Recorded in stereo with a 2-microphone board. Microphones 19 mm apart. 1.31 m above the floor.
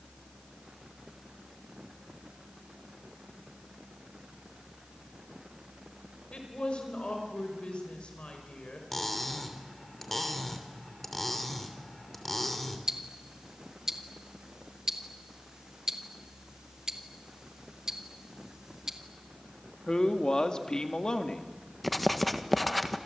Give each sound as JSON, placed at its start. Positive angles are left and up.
{"t": 6.3, "sound": "a woman speaking", "side_deg": 70, "distance_m": 5.0}
{"t": 8.9, "sound": "cutlery clinking", "side_deg": 15, "distance_m": 3.0}
{"t": 12.9, "sound": "ticking", "side_deg": -35, "distance_m": 1.8}
{"t": 19.9, "sound": "a man speaking", "side_deg": 40, "distance_m": 2.0}
{"t": 21.8, "sound": "writing", "side_deg": 10, "distance_m": 1.6}